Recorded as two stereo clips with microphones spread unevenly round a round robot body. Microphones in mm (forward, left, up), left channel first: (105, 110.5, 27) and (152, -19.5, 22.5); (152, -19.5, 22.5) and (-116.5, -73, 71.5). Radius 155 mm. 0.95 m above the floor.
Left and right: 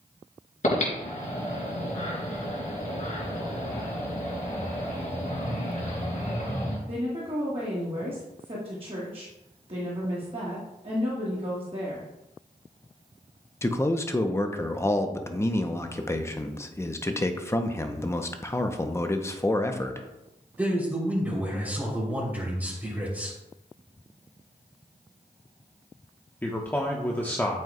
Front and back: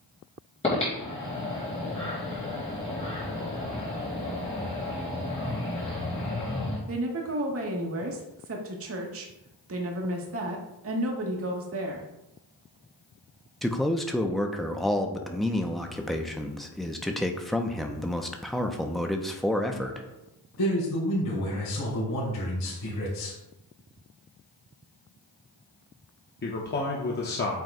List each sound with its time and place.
0.6 s breathing: 85° left, 3 m
6.9 s a woman speaking: 125° right, 1.2 m
13.6 s a man speaking: 70° left, 0.6 m
20.6 s a man speaking: 5° left, 3 m
26.4 s a man speaking: 35° left, 1.0 m